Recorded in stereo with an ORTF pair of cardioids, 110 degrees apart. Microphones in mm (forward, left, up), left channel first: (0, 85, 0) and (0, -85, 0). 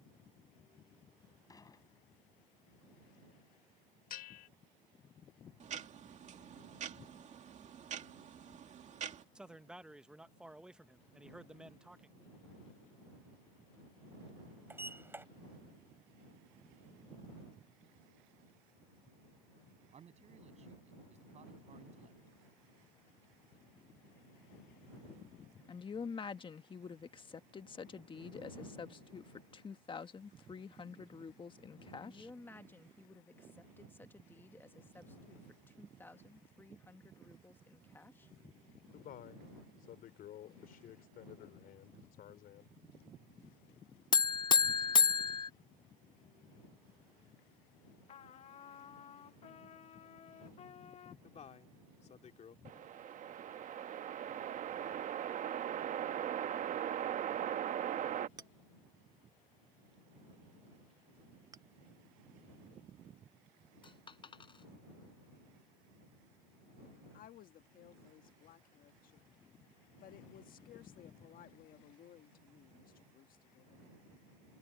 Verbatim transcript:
Southern batteries were not far away from him, and he heard the men talking. Our material at Chute is the product of our intellect. And do you imagine he would have accepted such a deed as a substitute for two thousand three hundred rubles in cash? Do you imagine he would have accepted such a deed as a substitute for two thousand three hundred rubles in cash? Goodbye, said the girl as she extended her hand to Tarzan. Goodbye, said the girl. I was the pale-faced, black-haired chick, but it was scarcely a polite way of alluring to me, Mister Bruce DeVille.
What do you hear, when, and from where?
1.5 s dishes clattering: 20° left
4.1 s a bell: 60° left
5.6 s ticking: 45° right
9.3 s a man speaking: 5° right
14.7 s a sliding door: 15° right
19.9 s a man speaking: 45° right
25.7 s a woman speaking: 30° left
32.0 s a woman speaking: 15° left
38.9 s a man speaking: 65° left
44.1 s a buzzer: 30° left
48.1 s a trumpet: 45° left
51.2 s a man speaking: 45° left
52.6 s a whoosh: 50° right
58.4 s a clink: 25° right
63.8 s a dropped coin: 30° left
67.1 s a woman speaking: 60° left